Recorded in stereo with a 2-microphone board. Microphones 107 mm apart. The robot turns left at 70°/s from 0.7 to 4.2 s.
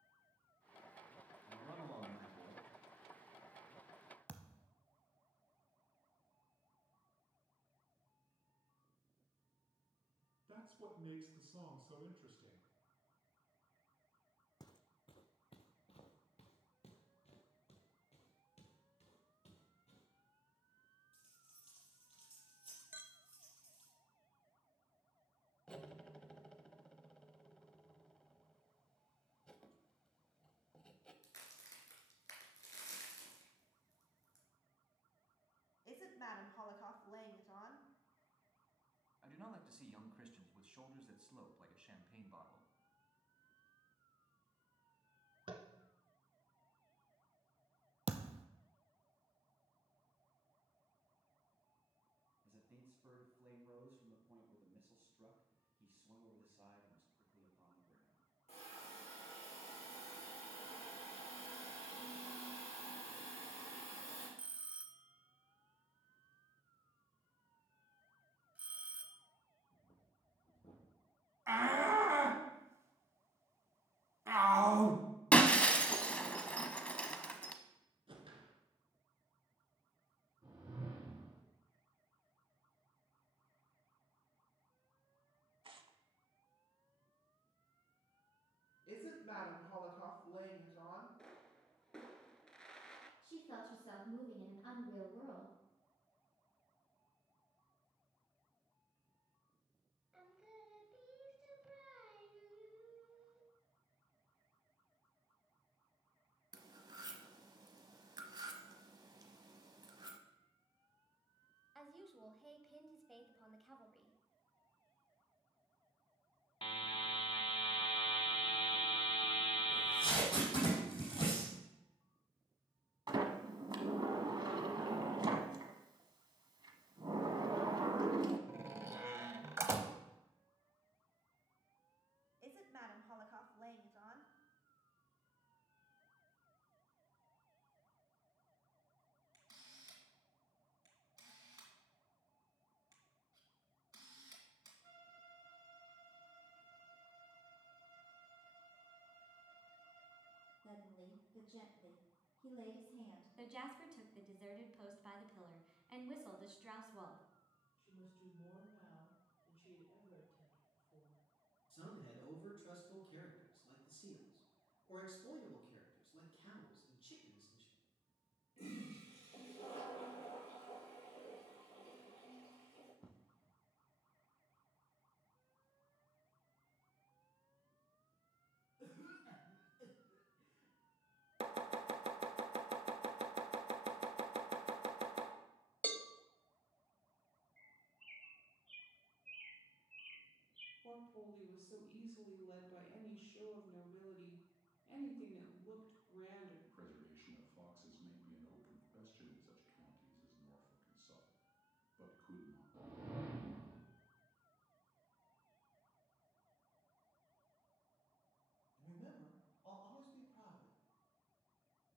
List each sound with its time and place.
1.5 s a man speaking: straight ahead, 1.9 m; by 2.7 s 85° right, 1.9 m
4.3 s a thud: 15° left (ahead or behind), 0.6 m
10.5 s a man speaking: 55° right (ahead or behind), 3 m
14.6 s footsteps: 35° left (ahead or behind), 0.5 m; by 20.1 s 80° left, 3.5 m
21.1 s keys jangling: 60° left (ahead or behind), 4 m
22.9 s a clink: 15° right (ahead or behind), 0.6 m
25.7 s cutlery clinking: 10° left (ahead or behind), 0.8 m
31.2 s a crack: 30° left (ahead or behind), 2.5 m
35.9 s a woman speaking: 35° left (ahead or behind), 1.3 m
39.2 s a man speaking: 10° right (ahead or behind), 1.2 m
45.5 s tapping: 55° right (ahead or behind), 1.2 m
48.1 s a thud: 80° right, 0.8 m
52.4 s a man speaking: 20° right (ahead or behind), 1.9 m
58.5 s a hiss: 75° left (ahead or behind), 4 m
64.4 s a bell: 15° right (ahead or behind), 0.7 m
69.7 s breathing: 85° left, 2.5 m
71.5 s a shout: 25° right (ahead or behind), 1.5 m
75.3 s breaking glass: 15° left (ahead or behind), 0.8 m
78.1 s a whoosh: 55° right (ahead or behind), 1.6 m
80.4 s a whoosh: 35° right (ahead or behind), 4 m
85.6 s tearing paper: 55° right (ahead or behind), 0.7 m
88.9 s a woman speaking: 60° left (ahead or behind), 4 m
91.2 s a pop: 5° left (ahead or behind), 1.0 m
93.2 s a woman speaking: 50° left (ahead or behind), 4 m
100.1 s singing: 5° right (ahead or behind), 1.3 m
106.5 s cutlery clinking: 40° right (ahead or behind), 0.9 m
111.8 s a woman speaking: centre (ahead or behind), 1.1 m
116.6 s a buzzer: 50° left (ahead or behind), 0.7 m
119.7 s tape being pulled: 50° left (ahead or behind), 5.5 m
123.1 s a sliding door: 45° right (ahead or behind), 0.9 m
128.5 s a door slam: 25° right (ahead or behind), 0.7 m
132.4 s a woman speaking: 25° right (ahead or behind), 1.2 m
139.3 s a camera shutter: 35° right (ahead or behind), 2.5 m
144.8 s a violin: 20° left (ahead or behind), 3 m
150.6 s a woman speaking: 50° left (ahead or behind), 5 m
153.4 s a woman speaking: 10° right (ahead or behind), 1.7 m
157.8 s a woman speaking: 60° left (ahead or behind), 4.5 m
161.7 s a man speaking: 55° left (ahead or behind), 4.5 m
168.6 s a toilet flushing: 70° left (ahead or behind), 4 m
173.0 s an explosion: 10° left (ahead or behind), 1.7 m
178.8 s a cough: 50° left (ahead or behind), 3 m
181.4 s chopping: 85° right, 0.9 m
185.8 s a cowbell: 15° left (ahead or behind), 0.6 m
187.6 s a bird: 10° left (ahead or behind), 2 m
190.8 s a woman speaking: 65° left (ahead or behind), 4.5 m
196.7 s a man speaking: 20° right (ahead or behind), 3.5 m
202.7 s a whoosh: 20° right (ahead or behind), 3.5 m
208.8 s a man speaking: 65° left (ahead or behind), 4.5 m